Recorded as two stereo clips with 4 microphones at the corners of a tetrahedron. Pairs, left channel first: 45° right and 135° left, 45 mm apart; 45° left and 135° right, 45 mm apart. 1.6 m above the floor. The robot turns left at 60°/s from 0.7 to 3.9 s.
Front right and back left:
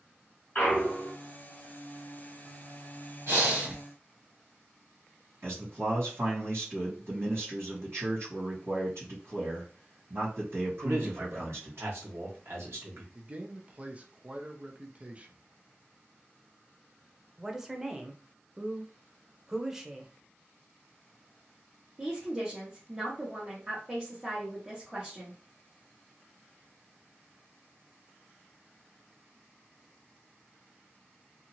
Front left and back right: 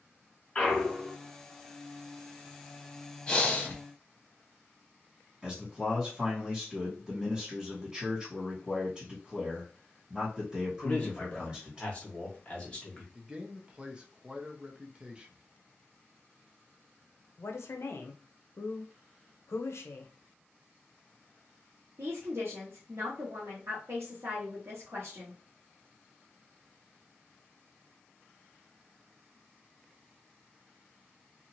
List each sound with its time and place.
0.6 s a clunk: 10° right, 2 m; by 1.1 s 35° right, 2 m
3.3 s breathing: 115° left, 1.3 m; by 3.8 s 85° left, 1.3 m
5.4 s a man speaking: 150° left, 2.0 m
10.8 s a man speaking: 110° left, 1.3 m
13.2 s a man speaking: 175° left, 0.6 m
17.4 s a woman speaking: 55° left, 0.7 m
22.0 s a woman speaking: 150° right, 1.0 m